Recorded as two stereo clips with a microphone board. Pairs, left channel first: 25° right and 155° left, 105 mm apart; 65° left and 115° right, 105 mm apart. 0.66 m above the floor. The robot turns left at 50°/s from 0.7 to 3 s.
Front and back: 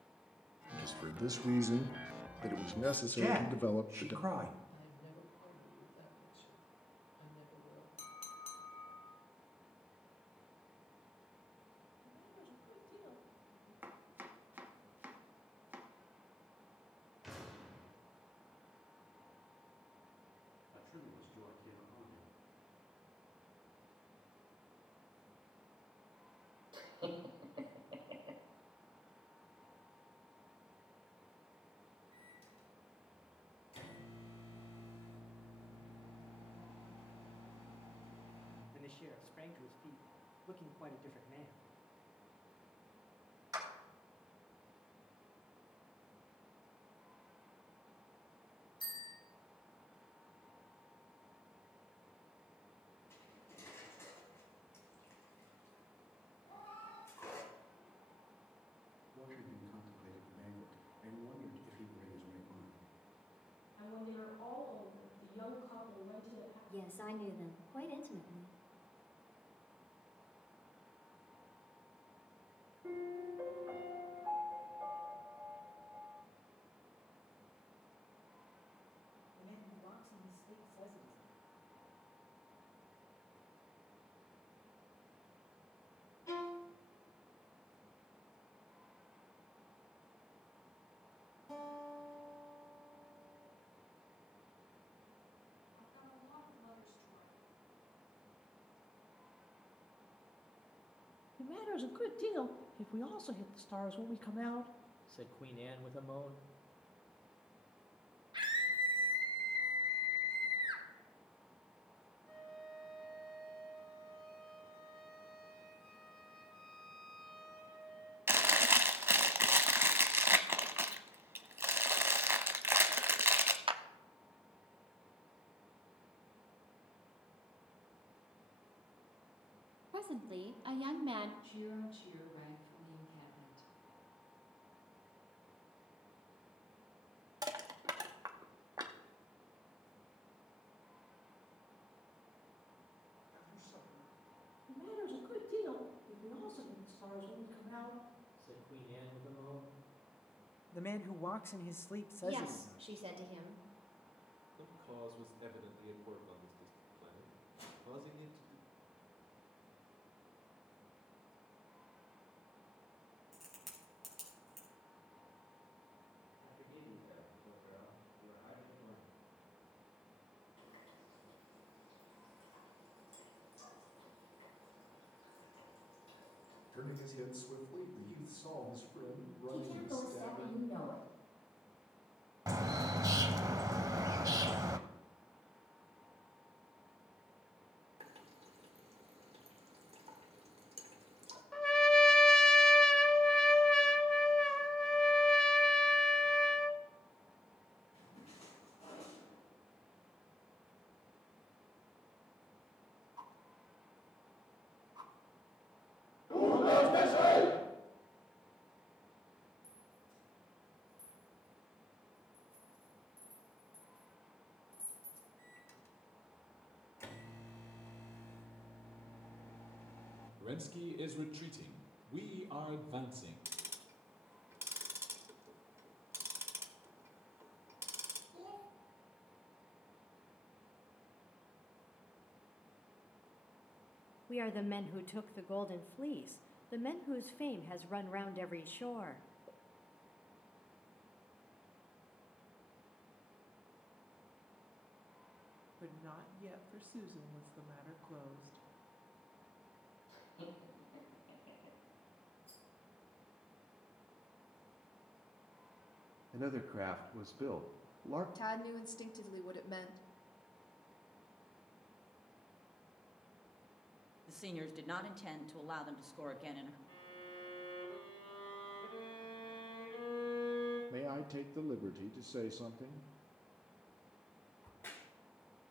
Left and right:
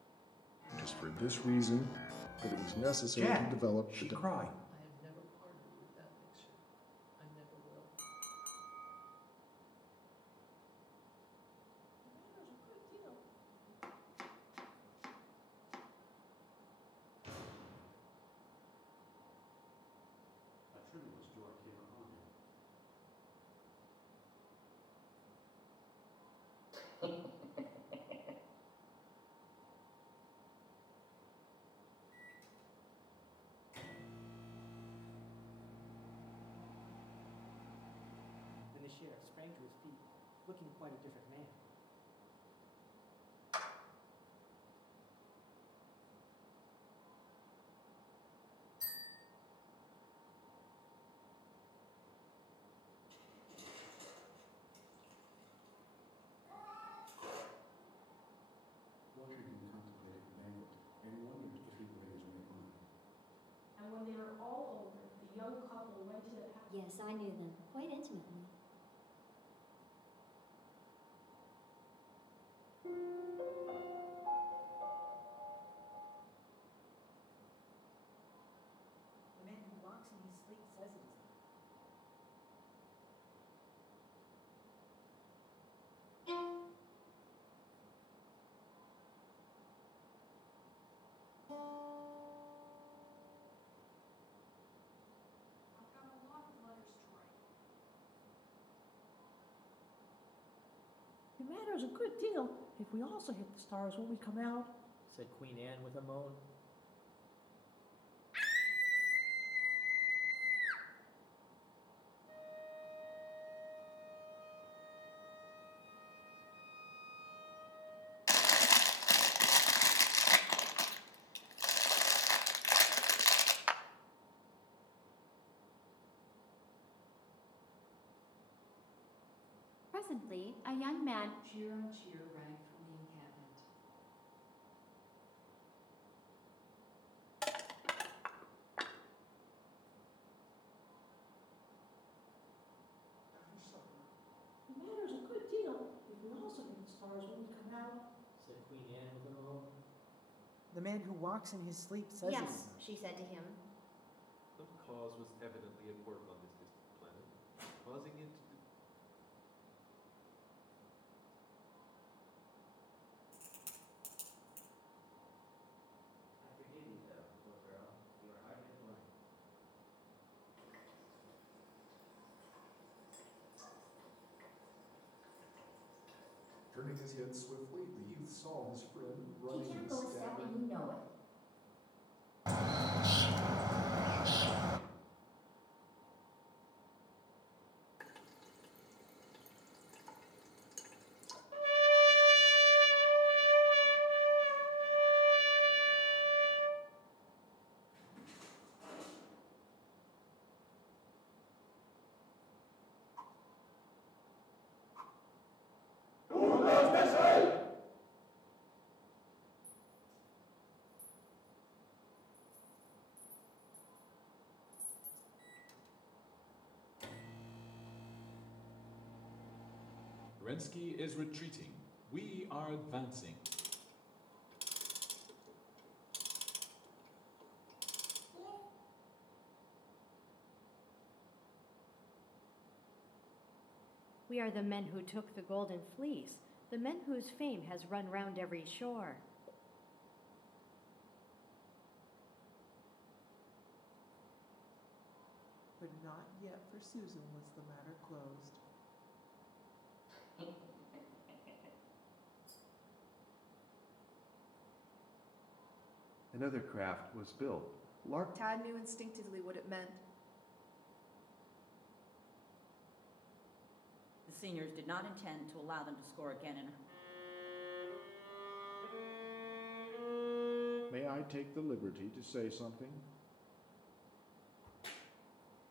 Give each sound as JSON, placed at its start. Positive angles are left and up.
{"t": 0.7, "sound": "a man speaking", "azimuth_deg": 155, "distance_m": 0.6}
{"t": 3.2, "sound": "a man speaking", "azimuth_deg": 130, "distance_m": 1.2}
{"t": 4.7, "sound": "a woman speaking", "azimuth_deg": -30, "distance_m": 2.5}
{"t": 8.0, "sound": "a clink", "azimuth_deg": -5, "distance_m": 1.3}
{"t": 12.0, "sound": "a man speaking", "azimuth_deg": 15, "distance_m": 3.0}
{"t": 13.8, "sound": "chopping", "azimuth_deg": 165, "distance_m": 1.0}
{"t": 17.2, "sound": "an explosion", "azimuth_deg": -115, "distance_m": 2.0}
{"t": 20.7, "sound": "a man speaking", "azimuth_deg": -65, "distance_m": 4.5}
{"t": 26.7, "sound": "laughter", "azimuth_deg": -165, "distance_m": 2.5}
{"t": 32.1, "sound": "a microwave", "azimuth_deg": 0, "distance_m": 4.0}
{"t": 38.7, "sound": "a man speaking", "azimuth_deg": -100, "distance_m": 1.6}
{"t": 43.5, "sound": "a clap", "azimuth_deg": -150, "distance_m": 2.5}
{"t": 48.8, "sound": "a bell", "azimuth_deg": -65, "distance_m": 5.5}
{"t": 53.1, "sound": "cutlery clinking", "azimuth_deg": -90, "distance_m": 2.5}
{"t": 56.4, "sound": "a cat meowing", "azimuth_deg": -45, "distance_m": 3.0}
{"t": 59.1, "sound": "a man speaking", "azimuth_deg": -115, "distance_m": 5.0}
{"t": 63.8, "sound": "a woman speaking", "azimuth_deg": -30, "distance_m": 4.5}
{"t": 66.7, "sound": "a woman speaking", "azimuth_deg": -95, "distance_m": 1.5}
{"t": 72.8, "sound": "a piano", "azimuth_deg": -135, "distance_m": 4.0}
{"t": 79.3, "sound": "a man speaking", "azimuth_deg": -20, "distance_m": 3.5}
{"t": 86.3, "sound": "a violin", "azimuth_deg": 35, "distance_m": 1.4}
{"t": 91.5, "sound": "a guitar", "azimuth_deg": -110, "distance_m": 3.5}
{"t": 95.8, "sound": "a woman speaking", "azimuth_deg": -5, "distance_m": 6.5}
{"t": 101.4, "sound": "a man speaking", "azimuth_deg": 40, "distance_m": 0.8}
{"t": 108.3, "sound": "a scream", "azimuth_deg": 160, "distance_m": 1.6}
{"t": 112.2, "sound": "a flute", "azimuth_deg": -105, "distance_m": 4.5}
{"t": 118.3, "sound": "chewing", "azimuth_deg": 105, "distance_m": 0.6}
{"t": 123.7, "sound": "a clap", "azimuth_deg": 175, "distance_m": 0.5}
{"t": 129.9, "sound": "a woman speaking", "azimuth_deg": 140, "distance_m": 0.9}
{"t": 131.4, "sound": "a woman speaking", "azimuth_deg": -50, "distance_m": 6.5}
{"t": 137.4, "sound": "crushing", "azimuth_deg": 150, "distance_m": 1.0}
{"t": 143.3, "sound": "a man speaking", "azimuth_deg": -75, "distance_m": 6.0}
{"t": 144.7, "sound": "a man speaking", "azimuth_deg": -90, "distance_m": 5.5}
{"t": 150.7, "sound": "a man speaking", "azimuth_deg": -80, "distance_m": 0.6}
{"t": 152.2, "sound": "a woman speaking", "azimuth_deg": 175, "distance_m": 2.0}
{"t": 154.6, "sound": "a man speaking", "azimuth_deg": 170, "distance_m": 2.0}
{"t": 157.6, "sound": "a whoosh", "azimuth_deg": -40, "distance_m": 4.0}
{"t": 163.3, "sound": "a crack", "azimuth_deg": -115, "distance_m": 4.0}
{"t": 166.4, "sound": "a man speaking", "azimuth_deg": -60, "distance_m": 7.0}
{"t": 170.6, "sound": "a running tap", "azimuth_deg": -35, "distance_m": 7.0}
{"t": 176.7, "sound": "a man speaking", "azimuth_deg": -60, "distance_m": 6.0}
{"t": 179.5, "sound": "a woman speaking", "azimuth_deg": -30, "distance_m": 3.0}
{"t": 182.5, "sound": "a bird", "azimuth_deg": -155, "distance_m": 0.6}
{"t": 188.0, "sound": "a running tap", "azimuth_deg": 155, "distance_m": 1.4}
{"t": 191.5, "sound": "a trumpet", "azimuth_deg": -105, "distance_m": 0.7}
{"t": 197.9, "sound": "a splash", "azimuth_deg": -20, "distance_m": 5.0}
{"t": 203.2, "sound": "a whoosh", "azimuth_deg": -165, "distance_m": 0.9}
{"t": 206.3, "sound": "a shout", "azimuth_deg": 15, "distance_m": 1.2}
{"t": 209.6, "sound": "a rattle", "azimuth_deg": -60, "distance_m": 6.5}
{"t": 215.4, "sound": "a microwave", "azimuth_deg": 40, "distance_m": 1.7}
{"t": 220.4, "sound": "a man speaking", "azimuth_deg": 150, "distance_m": 1.6}
{"t": 223.4, "sound": "ticking", "azimuth_deg": -135, "distance_m": 0.8}
{"t": 228.3, "sound": "a child speaking", "azimuth_deg": 180, "distance_m": 2.5}
{"t": 234.3, "sound": "a woman speaking", "azimuth_deg": 20, "distance_m": 0.5}
{"t": 239.5, "sound": "a pop", "azimuth_deg": 60, "distance_m": 0.7}
{"t": 245.8, "sound": "a woman speaking", "azimuth_deg": 95, "distance_m": 0.9}
{"t": 250.1, "sound": "laughter", "azimuth_deg": -30, "distance_m": 5.0}
{"t": 252.5, "sound": "a rattle", "azimuth_deg": -5, "distance_m": 6.0}
{"t": 256.3, "sound": "a man speaking", "azimuth_deg": -175, "distance_m": 0.7}
{"t": 258.4, "sound": "a woman speaking", "azimuth_deg": -50, "distance_m": 0.9}
{"t": 264.3, "sound": "a woman speaking", "azimuth_deg": -125, "distance_m": 0.9}
{"t": 266.9, "sound": "a violin", "azimuth_deg": -60, "distance_m": 2.5}
{"t": 270.9, "sound": "a man speaking", "azimuth_deg": -175, "distance_m": 0.6}
{"t": 274.6, "sound": "a crack", "azimuth_deg": 45, "distance_m": 1.7}